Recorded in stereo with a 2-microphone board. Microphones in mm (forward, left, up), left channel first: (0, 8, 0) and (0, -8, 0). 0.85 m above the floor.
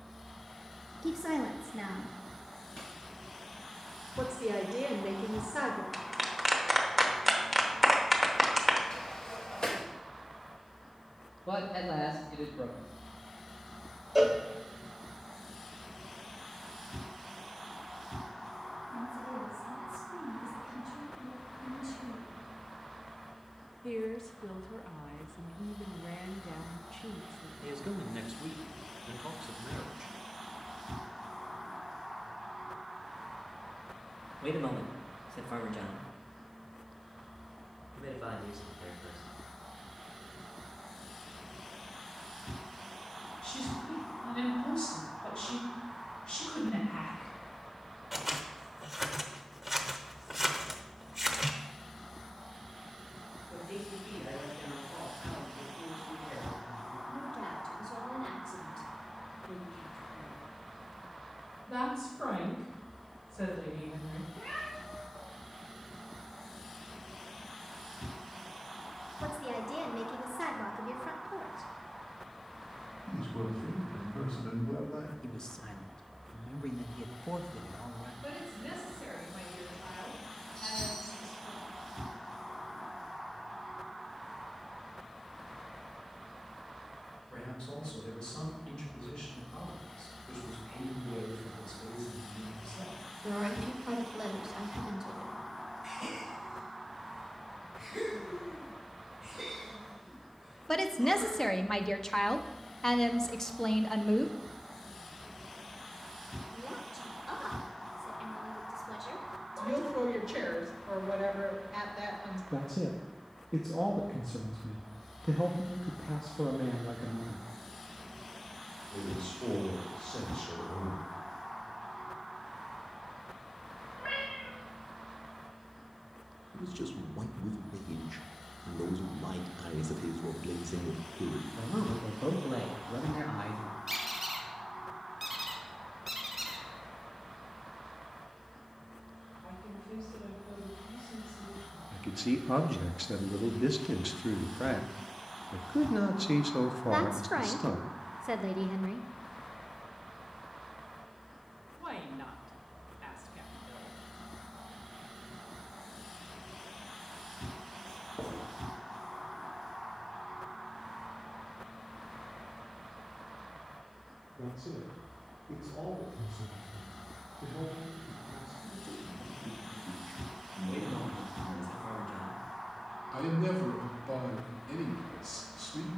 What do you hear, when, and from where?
1.0 s a woman speaking: 5° left (ahead or behind), 0.7 m
2.8 s a pop: 55° left (ahead or behind), 3.5 m
4.2 s a woman speaking: 35° right (ahead or behind), 0.8 m
5.9 s a clap: 5° left (ahead or behind), 0.9 m
8.9 s a sliding door: 40° left (ahead or behind), 1.1 m
11.5 s a man speaking: 50° left (ahead or behind), 1.0 m
14.2 s a cowbell: centre (ahead or behind), 0.9 m
18.9 s a woman speaking: 25° left (ahead or behind), 4 m
23.8 s a woman speaking: 25° left (ahead or behind), 0.7 m
27.6 s a man speaking: 40° right (ahead or behind), 0.7 m
34.4 s a man speaking: 35° left (ahead or behind), 1.1 m
38.0 s a man speaking: 30° right (ahead or behind), 2.5 m
43.4 s a woman speaking: 80° left, 3.5 m
48.1 s scissors: 5° right (ahead or behind), 0.8 m
53.5 s a man speaking: 5° left (ahead or behind), 3.5 m
57.1 s a woman speaking: 55° left (ahead or behind), 1.7 m
61.7 s a woman speaking: 25° left (ahead or behind), 3 m
64.3 s a cat meowing: 75° left (ahead or behind), 2 m
69.2 s a woman speaking: 5° right (ahead or behind), 0.7 m
73.1 s a man speaking: 70° left (ahead or behind), 2 m
75.2 s a man speaking: 40° left (ahead or behind), 0.6 m
78.2 s a woman speaking: 25° left (ahead or behind), 3 m
80.5 s a chime: 55° left (ahead or behind), 4 m
87.3 s a man speaking: 85° left, 3.5 m
93.2 s a woman speaking: 25° right (ahead or behind), 1.3 m
95.8 s a gasp: 15° right (ahead or behind), 3 m
100.7 s a woman speaking: 25° left (ahead or behind), 0.5 m
106.5 s a woman speaking: 5° right (ahead or behind), 0.8 m
109.6 s a woman speaking: 15° right (ahead or behind), 1.5 m
112.5 s a man speaking: 15° left (ahead or behind), 0.7 m
118.9 s a man speaking: 75° left (ahead or behind), 2.5 m
124.0 s a cat meowing: 75° left (ahead or behind), 2 m
126.5 s a man speaking: centre (ahead or behind), 0.7 m
131.6 s a man speaking: 55° left (ahead or behind), 0.8 m
133.9 s a squeak: centre (ahead or behind), 1.1 m
139.4 s a woman speaking: 75° left (ahead or behind), 3.5 m
141.9 s a man speaking: 5° right (ahead or behind), 0.6 m
146.9 s a woman speaking: 45° right (ahead or behind), 0.5 m
151.8 s a woman speaking: 25° right (ahead or behind), 0.9 m
157.9 s writing: 65° left (ahead or behind), 2.5 m
164.4 s a man speaking: 5° right (ahead or behind), 1.5 m
168.6 s a man speaking: 45° left (ahead or behind), 1.3 m
170.7 s a man speaking: 50° left (ahead or behind), 1.6 m
173.1 s a man speaking: 20° left (ahead or behind), 2 m